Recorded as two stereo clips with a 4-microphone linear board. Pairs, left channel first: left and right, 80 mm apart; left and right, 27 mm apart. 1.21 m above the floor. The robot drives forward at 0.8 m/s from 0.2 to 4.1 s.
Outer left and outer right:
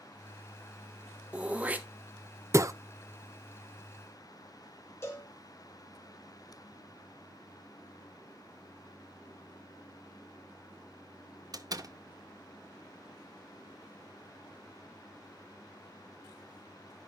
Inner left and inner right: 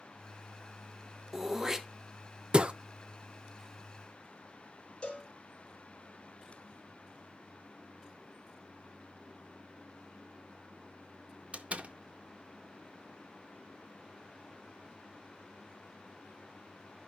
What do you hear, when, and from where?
1.3 s throat clearing: 15° right (ahead or behind), 1.4 m; by 2.7 s 45° right (ahead or behind), 0.5 m
5.0 s a cowbell: 30° left (ahead or behind), 3.5 m
11.5 s a door slam: 50° right (ahead or behind), 0.7 m